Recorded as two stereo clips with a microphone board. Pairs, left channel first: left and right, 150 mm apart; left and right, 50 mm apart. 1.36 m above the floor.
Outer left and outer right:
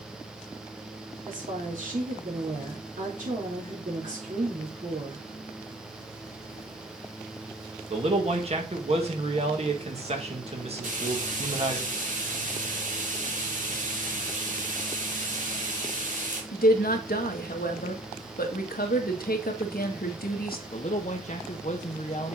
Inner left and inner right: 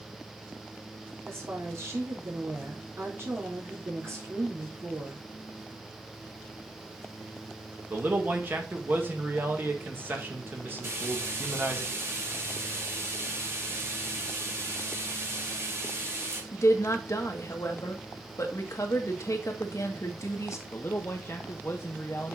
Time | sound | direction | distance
1.3 | a woman speaking | 60° right (ahead or behind) | 3.5 m
7.9 | a man speaking | 45° right (ahead or behind) | 1.8 m
10.8 | frying | 60° right (ahead or behind) | 1.7 m
16.5 | a woman speaking | 85° left | 1.4 m
20.7 | a man speaking | 55° left (ahead or behind) | 0.9 m